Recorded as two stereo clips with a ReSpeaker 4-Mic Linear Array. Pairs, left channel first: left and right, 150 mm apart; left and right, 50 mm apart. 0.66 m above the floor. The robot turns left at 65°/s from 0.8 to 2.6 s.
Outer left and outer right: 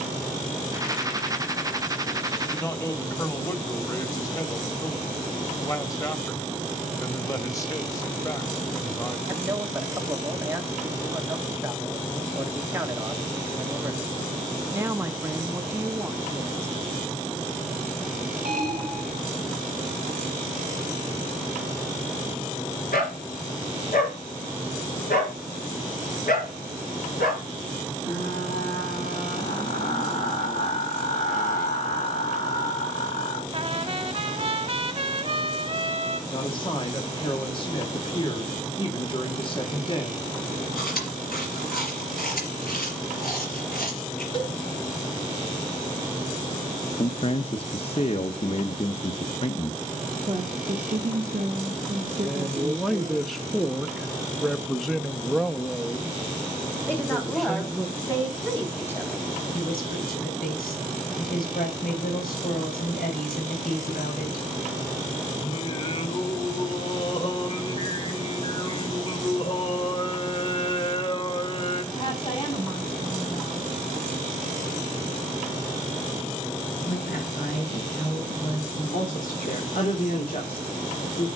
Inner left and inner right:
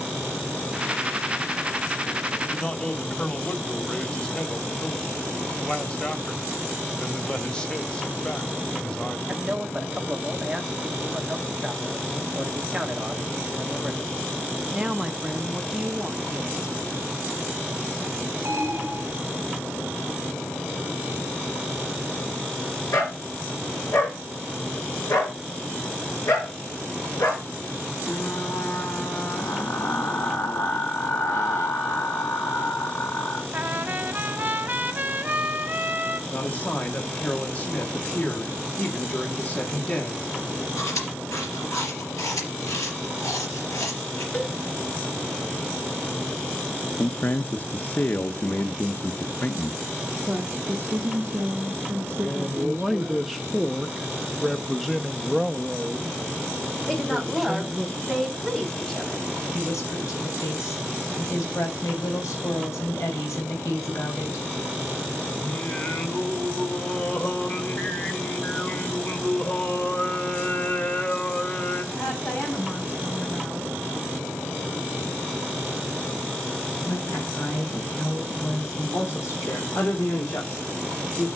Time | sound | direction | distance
2.4 | a man speaking | 10° left (ahead or behind) | 1.3 m
9.3 | a man speaking | 15° right (ahead or behind) | 1.4 m
14.7 | a woman speaking | 20° right (ahead or behind) | 0.7 m
18.4 | an alarm | 75° right (ahead or behind) | 1.6 m
22.9 | a dog barking | 80° left | 4 m
28.0 | frying | 75° left (ahead or behind) | 3 m
33.5 | a trumpet | 40° right (ahead or behind) | 0.7 m
36.3 | a man speaking | 35° left (ahead or behind) | 1.7 m
40.8 | chewing | 85° left | 3.5 m
44.3 | a cowbell | 35° left (ahead or behind) | 3.5 m
47.0 | a man speaking | 40° left (ahead or behind) | 0.7 m
50.3 | a woman speaking | 40° right (ahead or behind) | 1.1 m
52.2 | a man speaking | centre (ahead or behind) | 0.6 m
56.9 | a woman speaking | 15° left (ahead or behind) | 4 m
59.5 | a woman speaking | 75° left (ahead or behind) | 3.5 m
65.4 | singing | 35° left (ahead or behind) | 1.2 m
71.9 | a woman speaking | 40° left (ahead or behind) | 3.5 m
76.9 | a woman speaking | 65° left (ahead or behind) | 5.5 m
78.9 | a man speaking | 60° left (ahead or behind) | 2.5 m